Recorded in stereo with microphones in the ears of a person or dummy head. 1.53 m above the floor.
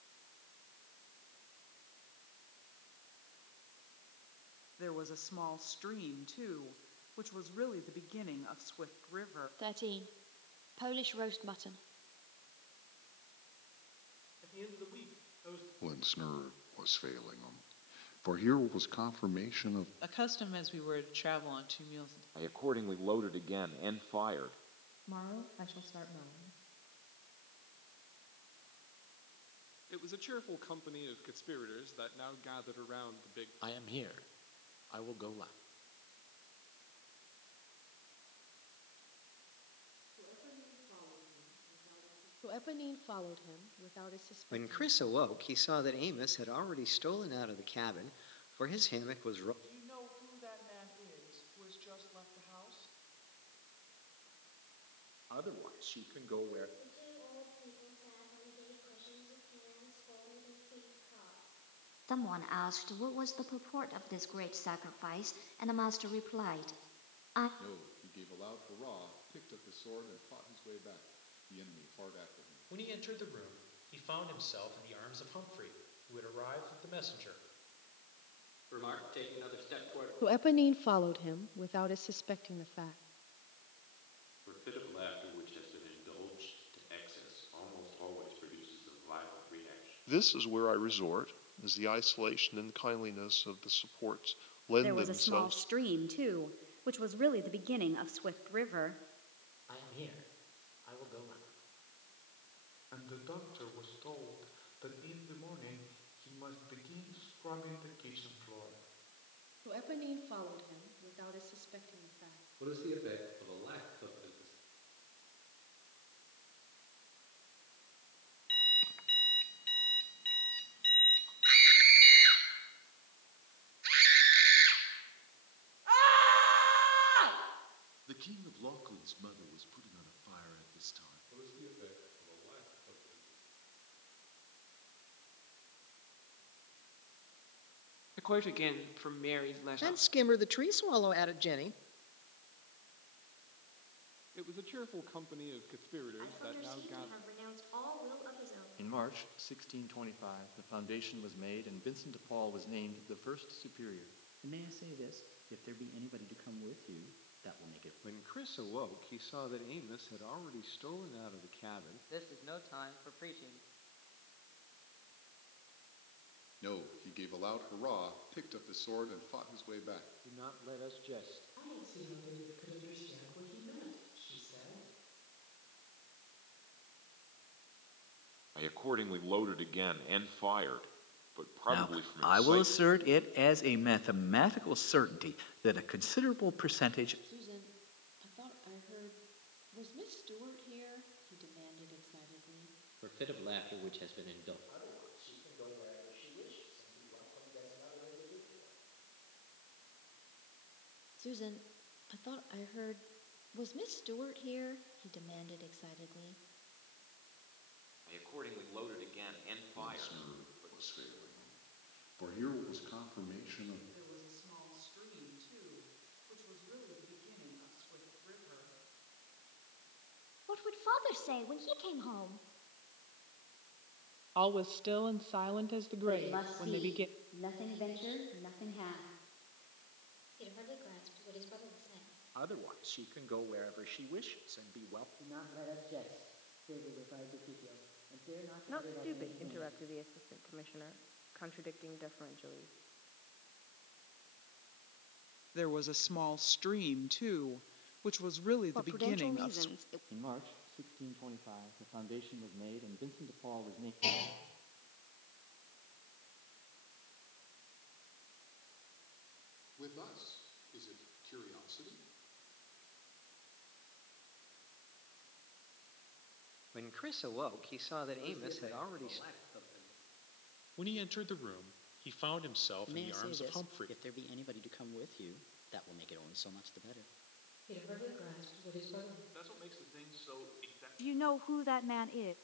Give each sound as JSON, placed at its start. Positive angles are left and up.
{"t": 4.8, "sound": "a woman speaking", "side_deg": 70, "distance_m": 1.2}
{"t": 9.6, "sound": "a woman speaking", "side_deg": -20, "distance_m": 0.6}
{"t": 14.4, "sound": "a man speaking", "side_deg": 10, "distance_m": 5.0}
{"t": 15.8, "sound": "a man speaking", "side_deg": 65, "distance_m": 0.8}
{"t": 20.0, "sound": "a woman speaking", "side_deg": 65, "distance_m": 1.6}
{"t": 22.4, "sound": "a man speaking", "side_deg": -20, "distance_m": 0.5}
{"t": 25.1, "sound": "a woman speaking", "side_deg": 70, "distance_m": 1.9}
{"t": 29.9, "sound": "a man speaking", "side_deg": 70, "distance_m": 1.5}
{"t": 33.6, "sound": "a man speaking", "side_deg": 20, "distance_m": 1.4}
{"t": 40.2, "sound": "a woman speaking", "side_deg": -65, "distance_m": 5.0}
{"t": 42.4, "sound": "a woman speaking", "side_deg": 25, "distance_m": 1.2}
{"t": 44.5, "sound": "a man speaking", "side_deg": 60, "distance_m": 1.3}
{"t": 49.6, "sound": "a woman speaking", "side_deg": -10, "distance_m": 6.0}
{"t": 55.3, "sound": "a man speaking", "side_deg": -65, "distance_m": 1.9}
{"t": 56.8, "sound": "a woman speaking", "side_deg": 45, "distance_m": 7.0}
{"t": 62.1, "sound": "a woman speaking", "side_deg": 65, "distance_m": 1.7}
{"t": 67.6, "sound": "a man speaking", "side_deg": 35, "distance_m": 2.0}
{"t": 72.7, "sound": "a man speaking", "side_deg": 55, "distance_m": 5.0}
{"t": 78.7, "sound": "a man speaking", "side_deg": 60, "distance_m": 5.0}
{"t": 80.2, "sound": "a woman speaking", "side_deg": 50, "distance_m": 0.7}
{"t": 84.5, "sound": "a man speaking", "side_deg": 65, "distance_m": 4.5}
{"t": 90.1, "sound": "a man speaking", "side_deg": 35, "distance_m": 0.7}
{"t": 94.8, "sound": "a woman speaking", "side_deg": -45, "distance_m": 1.2}
{"t": 99.7, "sound": "a man speaking", "side_deg": 15, "distance_m": 4.5}
{"t": 102.9, "sound": "a man speaking", "side_deg": 30, "distance_m": 5.0}
{"t": 109.7, "sound": "a woman speaking", "side_deg": -60, "distance_m": 3.5}
{"t": 112.6, "sound": "a man speaking", "side_deg": -70, "distance_m": 3.5}
{"t": 118.5, "sound": "an alarm clock", "side_deg": 10, "distance_m": 1.3}
{"t": 121.5, "sound": "a scream", "side_deg": -55, "distance_m": 3.0}
{"t": 128.1, "sound": "a man speaking", "side_deg": -75, "distance_m": 2.0}
{"t": 131.3, "sound": "a man speaking", "side_deg": -50, "distance_m": 6.5}
{"t": 138.2, "sound": "a woman speaking", "side_deg": 70, "distance_m": 2.0}
{"t": 139.8, "sound": "a man speaking", "side_deg": 55, "distance_m": 0.9}
{"t": 144.3, "sound": "a man speaking", "side_deg": -10, "distance_m": 0.9}
{"t": 146.1, "sound": "a woman speaking", "side_deg": -75, "distance_m": 4.5}
{"t": 148.8, "sound": "a man speaking", "side_deg": 80, "distance_m": 1.7}
{"t": 154.4, "sound": "a man speaking", "side_deg": -50, "distance_m": 1.2}
{"t": 158.0, "sound": "a man speaking", "side_deg": 30, "distance_m": 1.2}
{"t": 162.1, "sound": "a man speaking", "side_deg": 25, "distance_m": 2.0}
{"t": 166.6, "sound": "a man speaking", "side_deg": 65, "distance_m": 2.5}
{"t": 170.2, "sound": "a man speaking", "side_deg": -30, "distance_m": 2.0}
{"t": 171.6, "sound": "a woman speaking", "side_deg": 70, "distance_m": 7.0}
{"t": 178.6, "sound": "a man speaking", "side_deg": -20, "distance_m": 1.0}
{"t": 181.7, "sound": "a man speaking", "side_deg": 65, "distance_m": 1.1}
{"t": 187.2, "sound": "a woman speaking", "side_deg": -40, "distance_m": 3.0}
{"t": 193.0, "sound": "a man speaking", "side_deg": -65, "distance_m": 2.0}
{"t": 194.7, "sound": "a man speaking", "side_deg": 80, "distance_m": 6.5}
{"t": 201.2, "sound": "a woman speaking", "side_deg": 35, "distance_m": 2.0}
{"t": 208.1, "sound": "a man speaking", "side_deg": -10, "distance_m": 4.0}
{"t": 209.8, "sound": "a man speaking", "side_deg": 75, "distance_m": 4.0}
{"t": 213.9, "sound": "a woman speaking", "side_deg": -80, "distance_m": 7.5}
{"t": 220.5, "sound": "a woman speaking", "side_deg": 75, "distance_m": 2.0}
{"t": 224.3, "sound": "a woman speaking", "side_deg": -30, "distance_m": 1.0}
{"t": 226.1, "sound": "a woman speaking", "side_deg": 35, "distance_m": 3.5}
{"t": 230.4, "sound": "a woman speaking", "side_deg": 35, "distance_m": 6.5}
{"t": 232.3, "sound": "a man speaking", "side_deg": -65, "distance_m": 1.2}
{"t": 235.2, "sound": "a man speaking", "side_deg": -20, "distance_m": 3.5}
{"t": 238.7, "sound": "a woman speaking", "side_deg": 10, "distance_m": 1.1}
{"t": 245.6, "sound": "a woman speaking", "side_deg": 45, "distance_m": 0.5}
{"t": 248.8, "sound": "a woman speaking", "side_deg": 75, "distance_m": 0.8}
{"t": 250.1, "sound": "a man speaking", "side_deg": -25, "distance_m": 0.8}
{"t": 254.0, "sound": "a clunk", "side_deg": 35, "distance_m": 2.5}
{"t": 259.8, "sound": "a man speaking", "side_deg": 20, "distance_m": 5.0}
{"t": 266.7, "sound": "a man speaking", "side_deg": 0, "distance_m": 1.5}
{"t": 268.2, "sound": "a man speaking", "side_deg": 55, "distance_m": 3.5}
{"t": 270.8, "sound": "a man speaking", "side_deg": 30, "distance_m": 1.4}
{"t": 272.9, "sound": "a man speaking", "side_deg": 50, "distance_m": 1.4}
{"t": 277.7, "sound": "a woman speaking", "side_deg": 50, "distance_m": 5.5}
{"t": 279.3, "sound": "a man speaking", "side_deg": 5, "distance_m": 4.5}
{"t": 281.0, "sound": "a woman speaking", "side_deg": 65, "distance_m": 0.6}